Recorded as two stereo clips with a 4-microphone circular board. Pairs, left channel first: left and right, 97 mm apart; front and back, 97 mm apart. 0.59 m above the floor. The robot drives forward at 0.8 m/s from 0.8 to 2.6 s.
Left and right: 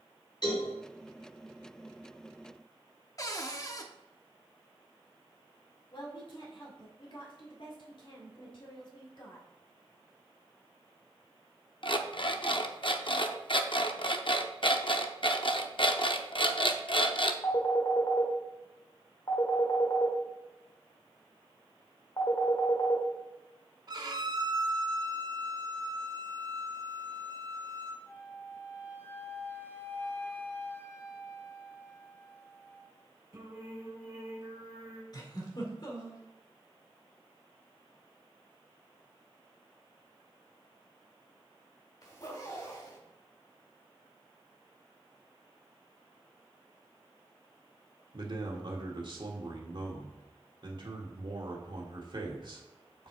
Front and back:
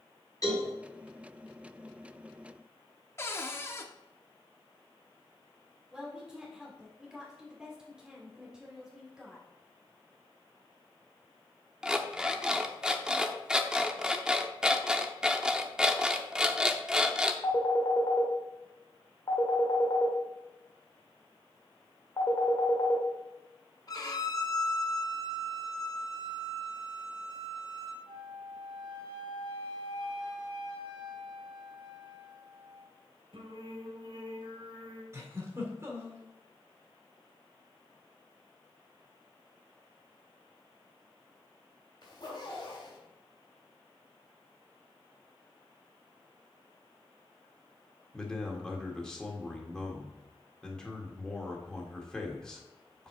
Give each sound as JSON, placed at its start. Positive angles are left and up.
{"t": 0.4, "sound": "a cowbell", "azimuth_deg": 50, "distance_m": 3.5}
{"t": 3.2, "sound": "a cupboard door", "azimuth_deg": 50, "distance_m": 0.8}
{"t": 5.9, "sound": "a woman speaking", "azimuth_deg": 100, "distance_m": 2.0}
{"t": 11.8, "sound": "an alarm clock", "azimuth_deg": 100, "distance_m": 0.6}
{"t": 17.4, "sound": "a phone ringing", "azimuth_deg": 45, "distance_m": 1.4}
{"t": 23.9, "sound": "a violin", "azimuth_deg": -50, "distance_m": 1.7}
{"t": 28.1, "sound": "a flute", "azimuth_deg": 155, "distance_m": 1.2}
{"t": 33.3, "sound": "singing", "azimuth_deg": -155, "distance_m": 2.0}
{"t": 35.1, "sound": "a giggle", "azimuth_deg": 125, "distance_m": 1.7}
{"t": 42.0, "sound": "a zipper", "azimuth_deg": 40, "distance_m": 3.0}
{"t": 48.1, "sound": "a man speaking", "azimuth_deg": -80, "distance_m": 1.7}